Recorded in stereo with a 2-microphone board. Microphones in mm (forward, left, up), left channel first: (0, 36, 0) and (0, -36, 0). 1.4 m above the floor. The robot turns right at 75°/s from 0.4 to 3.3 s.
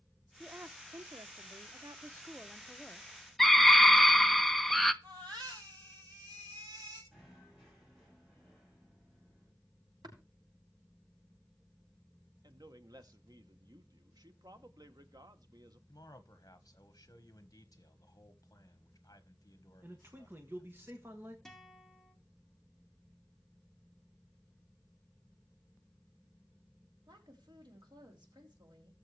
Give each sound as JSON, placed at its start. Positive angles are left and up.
{"t": 0.4, "sound": "a woman speaking", "azimuth_deg": -170, "distance_m": 0.7}
{"t": 3.4, "sound": "a scream", "side_deg": 5, "distance_m": 0.7}
{"t": 5.0, "sound": "a baby crying", "side_deg": -70, "distance_m": 5.0}
{"t": 7.1, "sound": "knocking", "side_deg": 0, "distance_m": 8.5}
{"t": 10.0, "sound": "tapping", "side_deg": -80, "distance_m": 6.0}
{"t": 12.4, "sound": "a man speaking", "side_deg": -65, "distance_m": 1.1}
{"t": 15.9, "sound": "a man speaking", "side_deg": 55, "distance_m": 1.4}
{"t": 19.8, "sound": "a man speaking", "side_deg": -30, "distance_m": 1.3}
{"t": 21.4, "sound": "a guitar", "side_deg": 5, "distance_m": 1.2}
{"t": 27.1, "sound": "a woman speaking", "side_deg": -80, "distance_m": 3.5}